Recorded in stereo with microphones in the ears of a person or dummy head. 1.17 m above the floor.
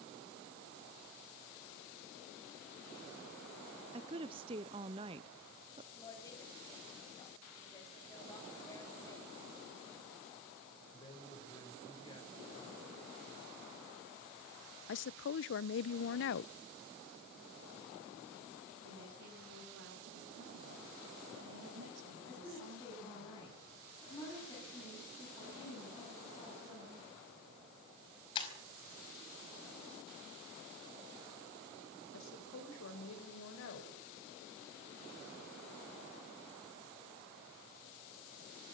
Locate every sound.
3.9 s a woman speaking: 25° right (ahead or behind), 0.6 m
5.9 s a woman speaking: 20° left (ahead or behind), 6 m
10.9 s a man speaking: 25° left (ahead or behind), 6 m
14.9 s a woman speaking: 65° left (ahead or behind), 0.5 m
18.8 s a woman speaking: 85° right, 7 m
22.3 s a woman speaking: 20° left (ahead or behind), 9.5 m
28.4 s breaking glass: 30° left (ahead or behind), 5 m
32.1 s a woman speaking: 70° left (ahead or behind), 6 m